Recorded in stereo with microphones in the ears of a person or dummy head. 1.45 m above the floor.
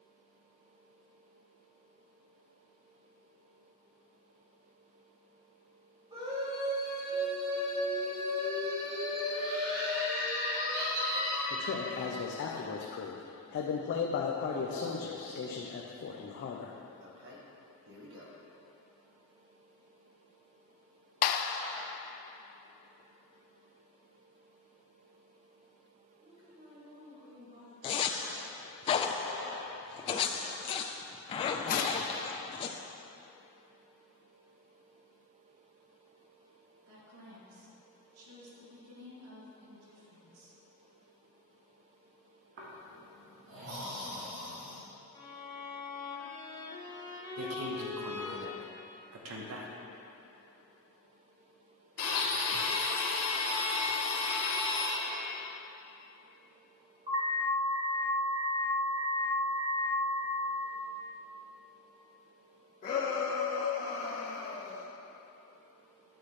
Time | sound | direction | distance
6.1 | a scream | 20° right (ahead or behind) | 2.5 m
11.5 | a man speaking | 55° left (ahead or behind) | 0.7 m
17.0 | a man speaking | 60° right (ahead or behind) | 1.4 m
21.2 | a clap | 45° left (ahead or behind) | 0.6 m
26.2 | a woman speaking | 30° right (ahead or behind) | 2 m
27.8 | a zipper | 25° left (ahead or behind) | 0.5 m
31.7 | tearing paper | 50° left (ahead or behind) | 0.6 m
36.9 | a woman speaking | 85° right | 2.5 m
42.6 | snoring | 60° right (ahead or behind) | 1.6 m
45.1 | a violin | 20° left (ahead or behind) | 2.0 m
47.4 | a man speaking | 70° right (ahead or behind) | 0.9 m
52.0 | a blender | 75° left (ahead or behind) | 2.5 m
57.1 | an alarm | 25° right (ahead or behind) | 1.3 m
62.8 | a shout | 35° left (ahead or behind) | 1.1 m